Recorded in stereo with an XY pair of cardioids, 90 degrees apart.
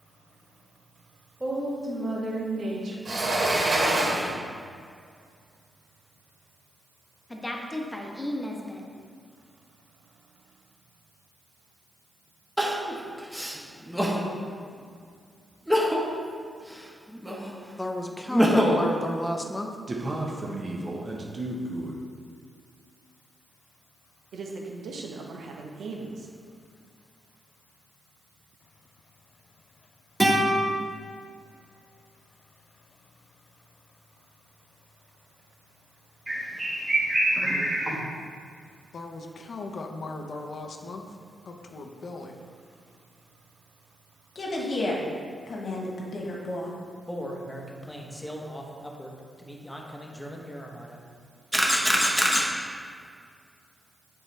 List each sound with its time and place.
1.4 s a woman speaking: 5° right, 2 m; by 3.0 s 70° right, 0.9 m
3.0 s a sliding door: 70° right, 2.0 m
7.3 s a woman speaking: 15° left, 1.1 m
12.6 s crying: straight ahead, 1.1 m
17.8 s a woman speaking: 15° left, 0.7 m
19.9 s a man speaking: 25° right, 1.0 m
24.3 s a man speaking: 70° right, 1.1 m
30.2 s a guitar: 10° right, 1.9 m
36.3 s a bird: 25° right, 1.5 m
38.9 s a woman speaking: 55° left, 0.7 m
44.4 s a woman speaking: 55° left, 1.4 m
47.1 s a man speaking: 10° left, 1.1 m
51.5 s a camera shutter: straight ahead, 1.1 m